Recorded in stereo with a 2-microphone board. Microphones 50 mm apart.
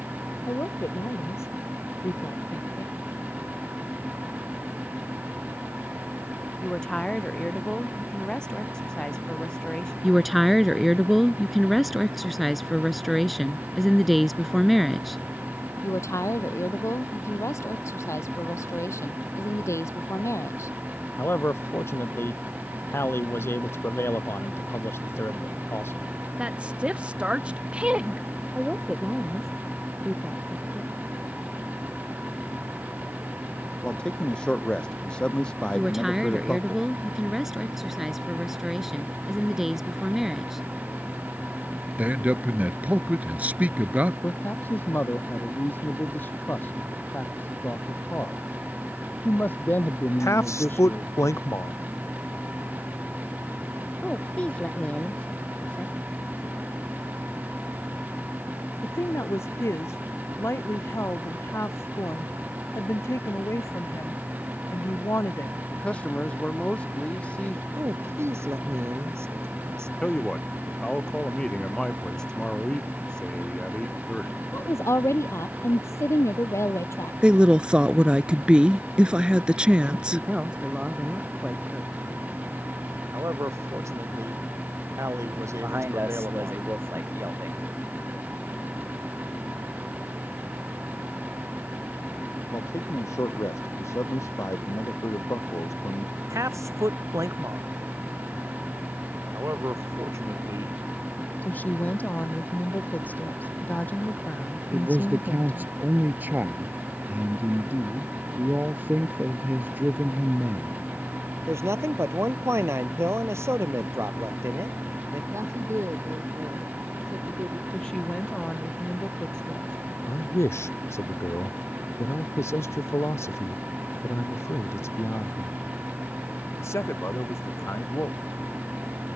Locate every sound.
0.5 s a woman speaking: 65° left (ahead or behind); by 2.9 s 50° left (ahead or behind)
6.6 s a woman speaking: 15° left (ahead or behind)
10.0 s a woman speaking: centre (ahead or behind)
15.8 s a woman speaking: 70° left (ahead or behind)
21.2 s a man speaking: 55° left (ahead or behind)
26.4 s a woman speaking: 25° right (ahead or behind)
28.6 s a woman speaking: centre (ahead or behind)
33.8 s a man speaking: 15° left (ahead or behind)
35.7 s a woman speaking: 10° right (ahead or behind)
42.0 s a man speaking: 30° right (ahead or behind)
44.2 s a man speaking: 40° left (ahead or behind)
50.2 s a man speaking: 70° left (ahead or behind)
54.0 s a woman speaking: 20° left (ahead or behind)
58.8 s a woman speaking: 55° left (ahead or behind)
65.7 s a man speaking: 25° left (ahead or behind)
67.8 s a woman speaking: 55° right (ahead or behind)
70.0 s a man speaking: 15° left (ahead or behind)
74.5 s a woman speaking: 65° left (ahead or behind)
77.2 s a woman speaking: 20° right (ahead or behind)
79.9 s a man speaking: 20° right (ahead or behind)
83.1 s a man speaking: 70° right (ahead or behind)
85.6 s a man speaking: 55° right (ahead or behind)
92.5 s a man speaking: 70° left (ahead or behind)
96.3 s a man speaking: 80° right
99.3 s a man speaking: 70° right (ahead or behind)
101.4 s a woman speaking: 35° left (ahead or behind)
104.7 s a man speaking: 35° right (ahead or behind)
111.5 s a man speaking: 60° right (ahead or behind)
115.3 s a woman speaking: 65° right (ahead or behind)
117.7 s a woman speaking: 15° left (ahead or behind)
120.1 s a man speaking: 60° left (ahead or behind)
126.6 s a man speaking: 60° left (ahead or behind)